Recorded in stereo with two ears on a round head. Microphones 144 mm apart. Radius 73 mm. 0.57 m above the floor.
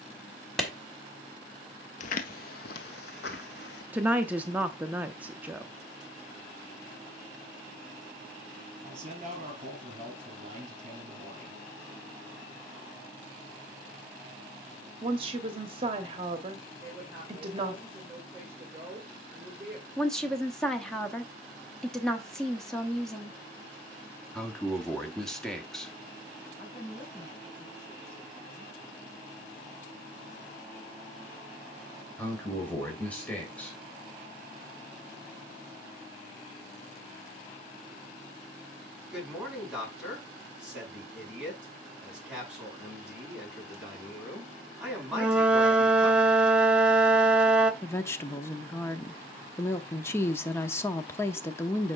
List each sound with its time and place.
0.6 s a clap: 5° left (ahead or behind), 1.5 m
2.0 s footsteps: 50° left (ahead or behind), 0.8 m; by 3.8 s 75° left (ahead or behind), 2.5 m
3.9 s a woman speaking: 10° right (ahead or behind), 0.6 m
8.8 s a man speaking: 45° right (ahead or behind), 4.5 m
15.0 s a woman speaking: 35° right (ahead or behind), 1.0 m
16.8 s a woman speaking: 15° right (ahead or behind), 2.5 m
20.0 s a woman speaking: 5° left (ahead or behind), 0.9 m
24.3 s a man speaking: 5° left (ahead or behind), 1.3 m
26.6 s a woman speaking: 20° left (ahead or behind), 4 m
32.2 s a man speaking: 10° left (ahead or behind), 2 m
39.1 s a man speaking: 5° right (ahead or behind), 6 m
45.1 s a flute: 5° right (ahead or behind), 0.6 m
47.8 s a woman speaking: 15° left (ahead or behind), 0.8 m